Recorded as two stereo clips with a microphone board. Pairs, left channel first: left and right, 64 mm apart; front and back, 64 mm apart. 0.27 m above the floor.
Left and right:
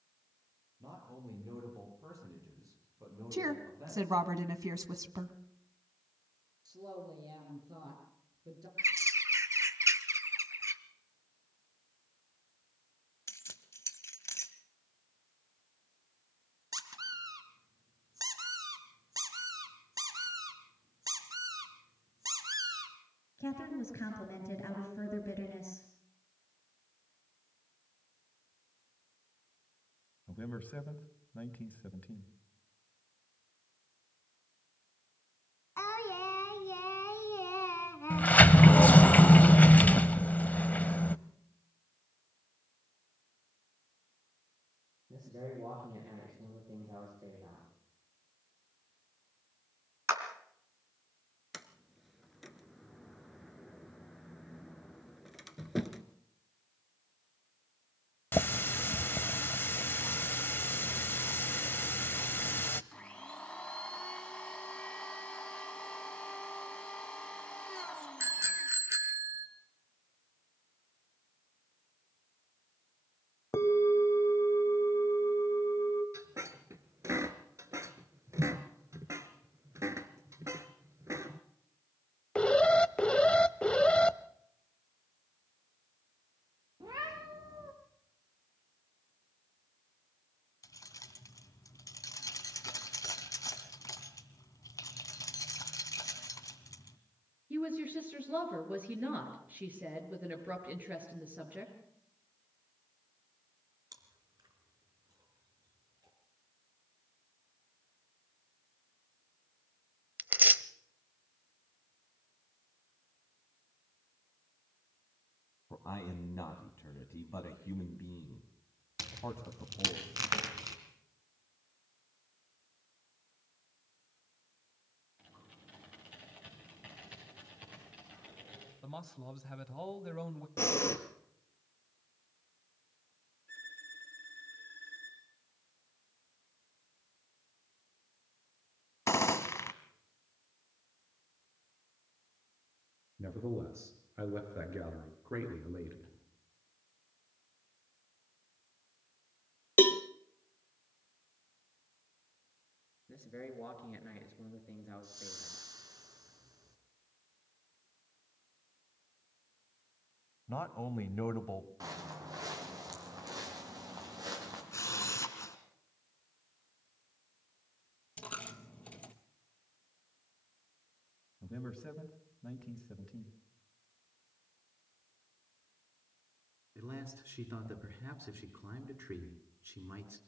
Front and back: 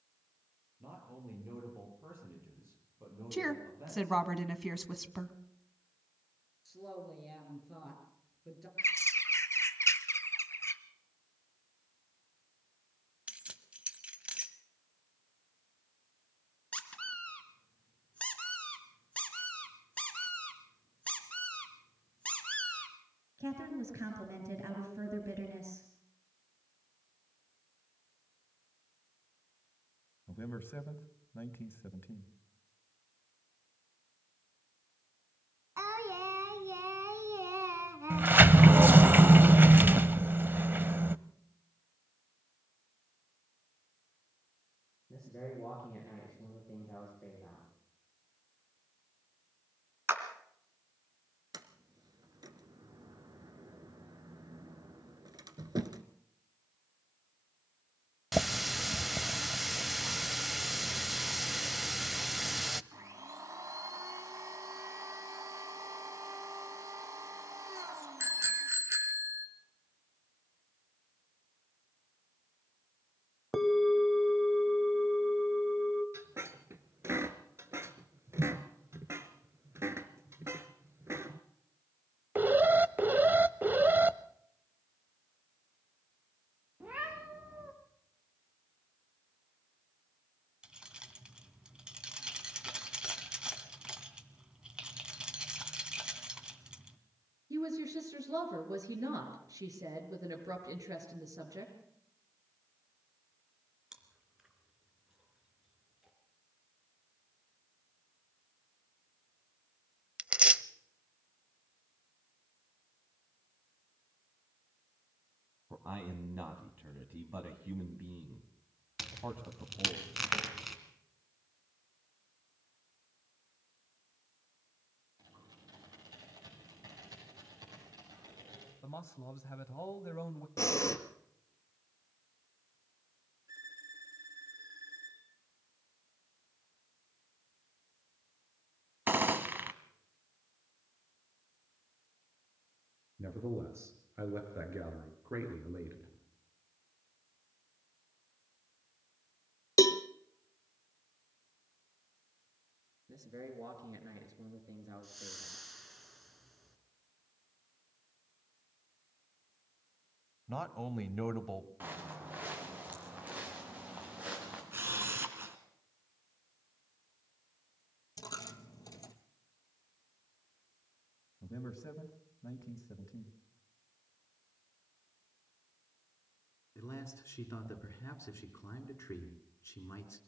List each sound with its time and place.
0.8 s a man speaking: 120° right, 8.5 m; by 4.2 s 130° right, 10 m
3.3 s a woman speaking: 90° right, 1.7 m
6.7 s a woman speaking: 90° right, 5.5 m
8.8 s a bird: 45° right, 0.8 m
13.3 s keys jangling: 115° left, 0.9 m
16.7 s a squeak: 70° right, 1.8 m
23.4 s a woman speaking: 140° left, 5 m
30.3 s a man speaking: 35° left, 1.7 m
35.8 s singing: 140° left, 1.7 m
38.1 s a sliding door: 140° left, 0.6 m
45.1 s a man speaking: 80° right, 7.5 m
50.1 s a clap: 130° right, 2.5 m
51.5 s a sliding door: straight behind, 1.4 m
58.3 s a running tap: 95° left, 0.6 m
62.9 s a blender: 160° left, 2.5 m
68.2 s a bicycle bell: 135° right, 2.5 m
73.5 s a bell: 90° left, 1.3 m
76.1 s a squeak: 130° right, 1.4 m
82.3 s an alarm: 155° left, 0.7 m
86.8 s a cat meowing: 110° right, 4.5 m
90.6 s keys jangling: 105° left, 1.9 m
97.5 s a woman speaking: 155° right, 5 m
103.9 s chewing: 100° right, 3 m
110.2 s tearing paper: 125° right, 0.6 m
115.7 s a man speaking: 125° left, 1.9 m
119.0 s a crack: 90° right, 3 m
125.2 s typing on a keyboard: 160° right, 8.5 m
128.8 s a man speaking: 5° left, 1.2 m
130.6 s breathing: 45° left, 1.5 m
133.5 s a violin: 160° left, 5.5 m
139.1 s a gunshot: 125° left, 1.2 m
143.2 s a man speaking: 135° right, 5 m
149.8 s a cowbell: 30° left, 1.3 m
153.1 s a man speaking: 160° left, 5 m
155.0 s a whoosh: 90° right, 2.5 m
160.5 s a man speaking: 85° left, 1.3 m
161.8 s footsteps: 120° right, 3.5 m; by 164.6 s 110° right, 7 m
164.7 s a camera shutter: 130° left, 2.0 m
168.2 s a dropped coin: 20° left, 1.4 m
171.4 s a man speaking: 10° left, 1.8 m
176.8 s a man speaking: 45° right, 4 m